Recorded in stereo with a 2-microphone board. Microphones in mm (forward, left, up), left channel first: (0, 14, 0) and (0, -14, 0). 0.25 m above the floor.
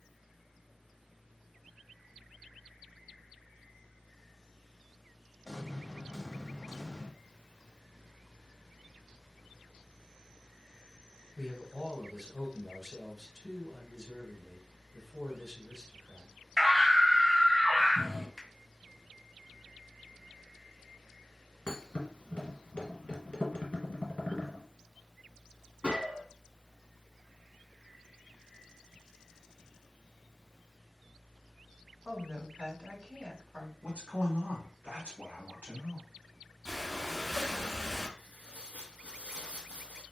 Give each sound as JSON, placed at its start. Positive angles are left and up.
{"t": 5.5, "sound": "an explosion", "side_deg": 20, "distance_m": 1.2}
{"t": 11.4, "sound": "a man speaking", "side_deg": 10, "distance_m": 1.7}
{"t": 16.6, "sound": "a scream", "side_deg": -5, "distance_m": 1.2}
{"t": 18.4, "sound": "a finger snap", "side_deg": 5, "distance_m": 1.2}
{"t": 21.7, "sound": "a thud", "side_deg": 45, "distance_m": 1.1}
{"t": 25.8, "sound": "a gunshot", "side_deg": -40, "distance_m": 1.8}
{"t": 32.0, "sound": "a woman speaking", "side_deg": -30, "distance_m": 1.7}
{"t": 33.8, "sound": "a man speaking", "side_deg": -55, "distance_m": 2.5}
{"t": 36.6, "sound": "breathing", "side_deg": -5, "distance_m": 1.4}
{"t": 38.2, "sound": "tearing paper", "side_deg": -85, "distance_m": 2.0}